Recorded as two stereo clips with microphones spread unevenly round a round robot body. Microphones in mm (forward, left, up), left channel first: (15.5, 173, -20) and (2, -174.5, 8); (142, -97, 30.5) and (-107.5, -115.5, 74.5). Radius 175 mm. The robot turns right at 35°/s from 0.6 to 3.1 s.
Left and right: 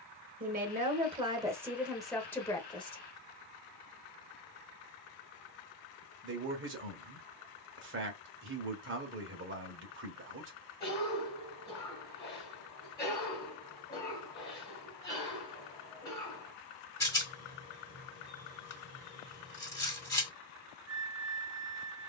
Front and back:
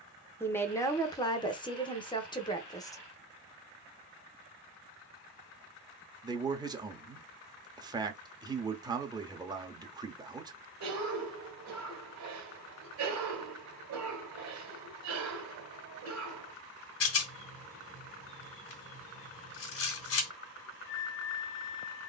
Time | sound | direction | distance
0.4 | a woman speaking | 45° right | 0.9 m
6.2 | a man speaking | 95° right | 1.1 m
10.8 | a cough | 165° left | 2 m
17.0 | a rattle | 10° left | 1.9 m
20.9 | a flute | 5° right | 2.5 m